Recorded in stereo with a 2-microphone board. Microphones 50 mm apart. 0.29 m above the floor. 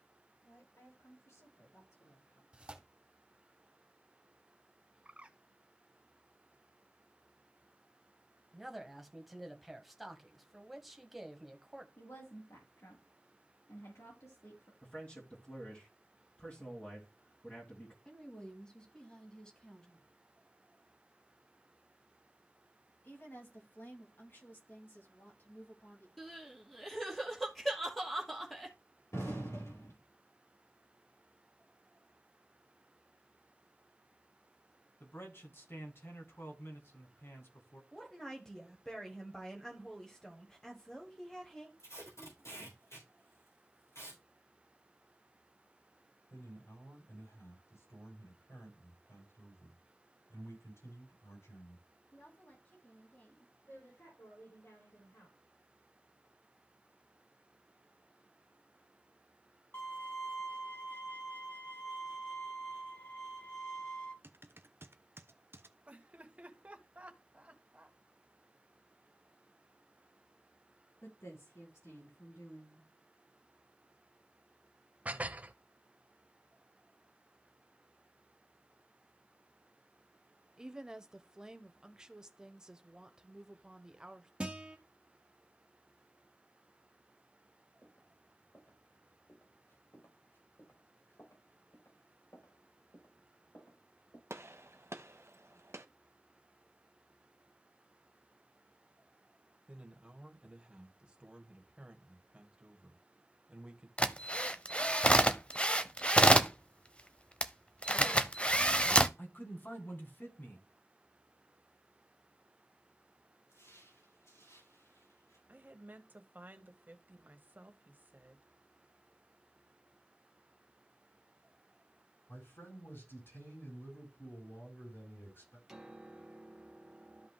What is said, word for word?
Right, I've come for supper, that's what I've come. Another asked me to knit a pair of stockings, for which she gave me a quart. He was, in fact, drunk, and had dropped asleep for... For friendship to flourish, personal life would have to be... Henry Williams was behind his counter. Even as the flame of unctuous things is wont to move upon the... Oh, God! The bread should stand ten or twelve minutes in the pans before... What an idea! Bury him by an unholy stone, as though he had hang... In an hour and a half, the storm had apparently passed over, and we continued our journey. We also went chicken and game. There was a trapdoor leading down into the house. But this he abstained from doing. Even as the flame of unctuous things is wont to move upon the hour... In an hour and a half, the storm had apparently passed over, and we could... I couldn't find one to fit me. I had meant to find the fifty myself, he said. My friend was detained in Liverpool longer than he expected.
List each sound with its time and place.
0.4 s a woman speaking: 70° left (ahead or behind), 5.5 m; by 2.4 s 75° left (ahead or behind), 5 m
2.5 s tearing paper: 20° right (ahead or behind), 3 m
5.0 s a bird: 20° right (ahead or behind), 0.7 m
8.5 s a man speaking: centre (ahead or behind), 1.4 m
12.0 s a woman speaking: 80° left, 4.5 m
14.8 s a man speaking: 30° left (ahead or behind), 2.5 m
18.1 s a woman speaking: 15° left (ahead or behind), 2 m
23.0 s a woman speaking: 45° left (ahead or behind), 2.5 m
26.2 s crying: centre (ahead or behind), 2.5 m
29.1 s an explosion: 70° left (ahead or behind), 4.5 m
35.0 s a man speaking: 55° left (ahead or behind), 2.5 m
37.9 s a woman speaking: 10° left (ahead or behind), 1.4 m
41.8 s tape being pulled: 75° left (ahead or behind), 5.5 m
46.3 s a man speaking: 70° left (ahead or behind), 8 m
52.1 s a woman speaking: 55° left (ahead or behind), 3.5 m
53.6 s a woman speaking: 65° left (ahead or behind), 6.5 m
59.7 s a violin: 45° left (ahead or behind), 2.5 m
64.2 s typing on a keyboard: 50° right (ahead or behind), 0.7 m
65.9 s laughter: 25° right (ahead or behind), 1.5 m
71.0 s a woman speaking: 75° left (ahead or behind), 4.5 m
75.0 s dishes clattering: 30° right (ahead or behind), 0.7 m
80.6 s a woman speaking: 15° right (ahead or behind), 0.9 m
84.4 s a guitar: 20° right (ahead or behind), 1.7 m
87.8 s footsteps: 40° left (ahead or behind), 3 m; by 94.2 s 65° left (ahead or behind), 7 m
94.3 s a gunshot: 60° right (ahead or behind), 0.9 m
99.7 s a man speaking: 20° right (ahead or behind), 1.3 m
104.0 s a drill: 25° left (ahead or behind), 0.6 m
109.2 s a man speaking: 40° left (ahead or behind), 2 m
113.5 s footsteps: 70° left (ahead or behind), 8 m; by 115.4 s 80° left, 7.5 m
115.5 s a woman speaking: 40° right (ahead or behind), 1.2 m
122.3 s a man speaking: 50° left (ahead or behind), 4 m
125.7 s a piano: 10° right (ahead or behind), 1.5 m